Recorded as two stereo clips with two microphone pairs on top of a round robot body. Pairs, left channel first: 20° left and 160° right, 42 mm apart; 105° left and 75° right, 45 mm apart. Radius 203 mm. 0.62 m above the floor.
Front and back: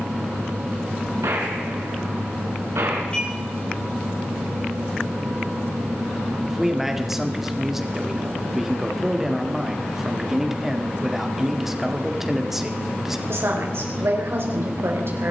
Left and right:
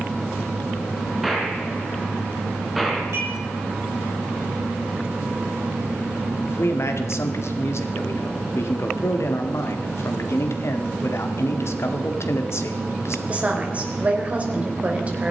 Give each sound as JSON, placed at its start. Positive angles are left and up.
{"t": 1.2, "sound": "a gunshot", "azimuth_deg": -165, "distance_m": 3.0}
{"t": 3.1, "sound": "dishes clattering", "azimuth_deg": -50, "distance_m": 6.5}
{"t": 6.5, "sound": "a man speaking", "azimuth_deg": 115, "distance_m": 2.0}
{"t": 13.3, "sound": "a woman speaking", "azimuth_deg": -135, "distance_m": 4.0}